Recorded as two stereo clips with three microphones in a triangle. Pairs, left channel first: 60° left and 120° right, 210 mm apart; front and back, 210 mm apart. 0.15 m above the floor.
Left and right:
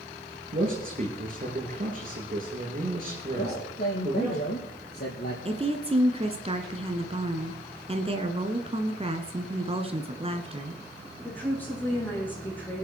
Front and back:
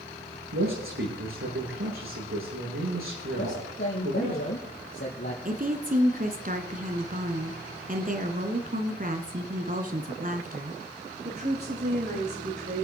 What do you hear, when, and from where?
0.5 s a man speaking: 170° right, 9.5 m
3.4 s a man speaking: 30° left, 4.5 m
5.5 s a woman speaking: 165° right, 1.6 m
11.2 s a woman speaking: 140° left, 9 m